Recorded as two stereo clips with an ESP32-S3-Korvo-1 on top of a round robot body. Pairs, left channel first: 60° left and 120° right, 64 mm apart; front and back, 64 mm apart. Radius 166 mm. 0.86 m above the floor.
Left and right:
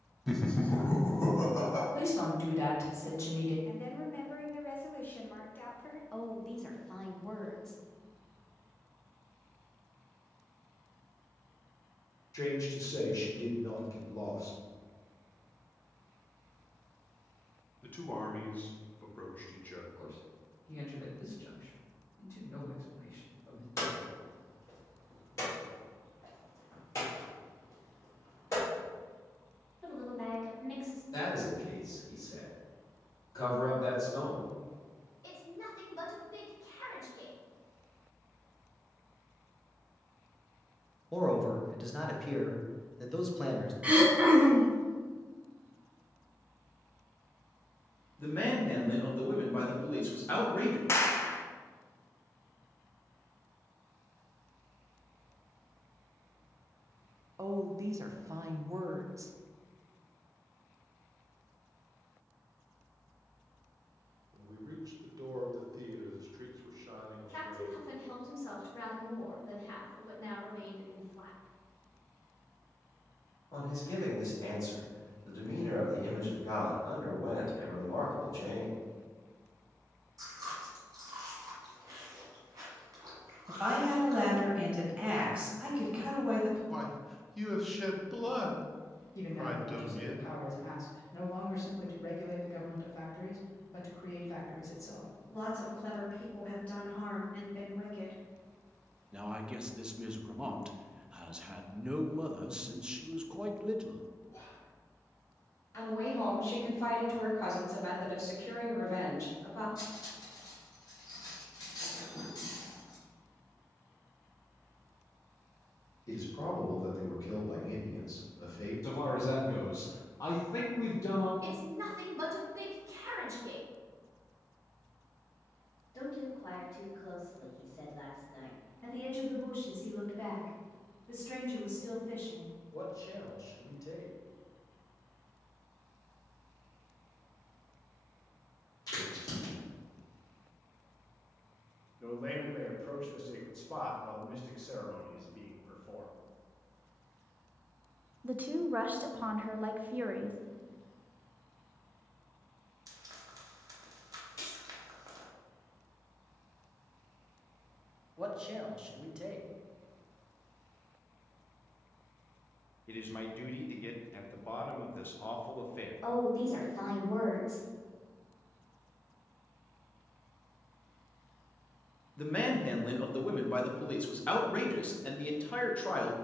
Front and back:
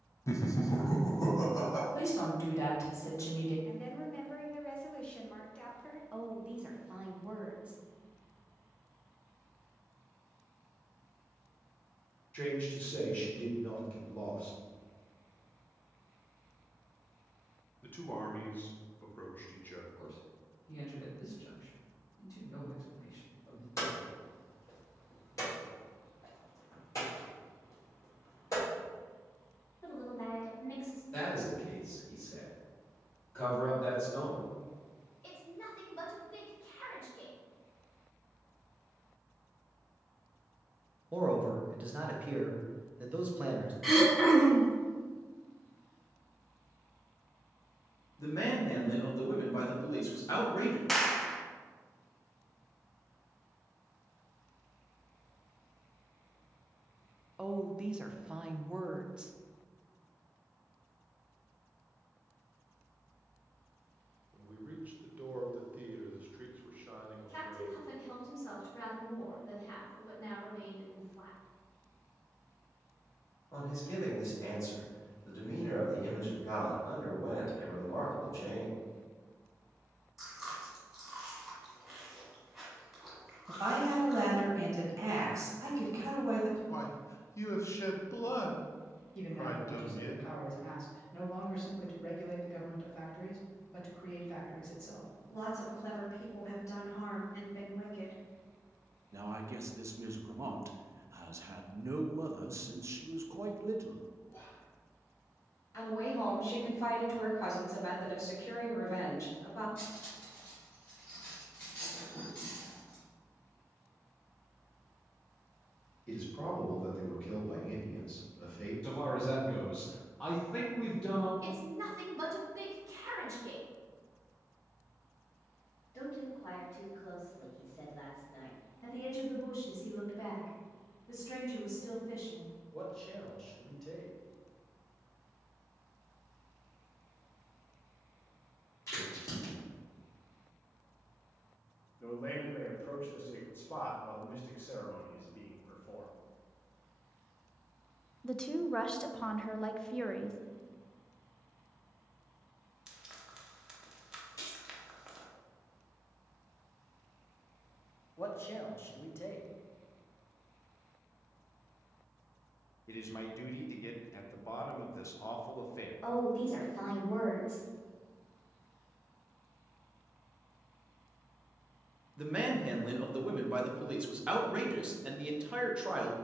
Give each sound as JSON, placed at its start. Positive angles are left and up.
{"t": 0.3, "sound": "laughter", "azimuth_deg": -35, "distance_m": 0.5}
{"t": 1.9, "sound": "a woman speaking", "azimuth_deg": 25, "distance_m": 1.3}
{"t": 3.6, "sound": "a woman speaking", "azimuth_deg": 55, "distance_m": 0.7}
{"t": 6.1, "sound": "a woman speaking", "azimuth_deg": 135, "distance_m": 0.9}
{"t": 12.3, "sound": "a man speaking", "azimuth_deg": 60, "distance_m": 1.4}
{"t": 17.8, "sound": "a man speaking", "azimuth_deg": 25, "distance_m": 0.9}
{"t": 20.0, "sound": "a man speaking", "azimuth_deg": 10, "distance_m": 1.7}
{"t": 23.8, "sound": "hammering", "azimuth_deg": 25, "distance_m": 1.8}
{"t": 29.8, "sound": "a woman speaking", "azimuth_deg": -20, "distance_m": 1.4}
{"t": 31.1, "sound": "a man speaking", "azimuth_deg": 60, "distance_m": 1.8}
{"t": 35.2, "sound": "a woman speaking", "azimuth_deg": 50, "distance_m": 1.9}
{"t": 41.1, "sound": "a man speaking", "azimuth_deg": 145, "distance_m": 0.8}
{"t": 43.8, "sound": "throat clearing", "azimuth_deg": -95, "distance_m": 1.0}
{"t": 48.2, "sound": "a man speaking", "azimuth_deg": 5, "distance_m": 1.0}
{"t": 50.9, "sound": "a clap", "azimuth_deg": 85, "distance_m": 0.6}
{"t": 57.4, "sound": "a woman speaking", "azimuth_deg": -105, "distance_m": 0.5}
{"t": 64.3, "sound": "a man speaking", "azimuth_deg": -115, "distance_m": 0.8}
{"t": 67.3, "sound": "a woman speaking", "azimuth_deg": 30, "distance_m": 2.0}
{"t": 73.5, "sound": "a man speaking", "azimuth_deg": 35, "distance_m": 1.9}
{"t": 80.2, "sound": "chewing", "azimuth_deg": -95, "distance_m": 1.3}
{"t": 83.5, "sound": "a woman speaking", "azimuth_deg": 175, "distance_m": 1.4}
{"t": 86.7, "sound": "a man speaking", "azimuth_deg": -30, "distance_m": 0.7}
{"t": 89.2, "sound": "a man speaking", "azimuth_deg": 70, "distance_m": 1.7}
{"t": 95.3, "sound": "a woman speaking", "azimuth_deg": 0, "distance_m": 0.9}
{"t": 99.1, "sound": "a man speaking", "azimuth_deg": 165, "distance_m": 0.6}
{"t": 104.3, "sound": "whispering", "azimuth_deg": 40, "distance_m": 1.4}
{"t": 105.7, "sound": "a woman speaking", "azimuth_deg": 30, "distance_m": 1.9}
{"t": 109.8, "sound": "cutlery clinking", "azimuth_deg": 70, "distance_m": 1.3}
{"t": 116.1, "sound": "a man speaking", "azimuth_deg": 70, "distance_m": 1.4}
{"t": 118.8, "sound": "a man speaking", "azimuth_deg": 75, "distance_m": 0.7}
{"t": 121.4, "sound": "a woman speaking", "azimuth_deg": -155, "distance_m": 0.8}
{"t": 125.9, "sound": "a woman speaking", "azimuth_deg": 50, "distance_m": 1.6}
{"t": 128.8, "sound": "a woman speaking", "azimuth_deg": 5, "distance_m": 1.8}
{"t": 132.7, "sound": "a man speaking", "azimuth_deg": 85, "distance_m": 1.1}
{"t": 138.9, "sound": "a crack", "azimuth_deg": 45, "distance_m": 1.6}
{"t": 142.0, "sound": "a man speaking", "azimuth_deg": -15, "distance_m": 0.9}
{"t": 148.2, "sound": "a woman speaking", "azimuth_deg": -75, "distance_m": 0.5}
{"t": 152.9, "sound": "frying", "azimuth_deg": -100, "distance_m": 0.8}
{"t": 154.4, "sound": "keys jangling", "azimuth_deg": 30, "distance_m": 0.9}
{"t": 158.2, "sound": "a man speaking", "azimuth_deg": -45, "distance_m": 0.7}
{"t": 162.9, "sound": "a man speaking", "azimuth_deg": 15, "distance_m": 0.6}
{"t": 166.0, "sound": "a woman speaking", "azimuth_deg": 60, "distance_m": 1.7}
{"t": 172.2, "sound": "a man speaking", "azimuth_deg": 120, "distance_m": 0.7}